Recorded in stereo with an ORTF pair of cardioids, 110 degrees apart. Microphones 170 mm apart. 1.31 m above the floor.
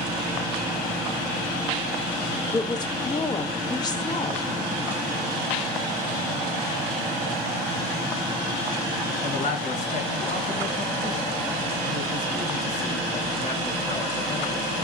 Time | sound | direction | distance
2.5 | a woman speaking | 25° left | 1.1 m
9.2 | a man speaking | 45° left | 1.9 m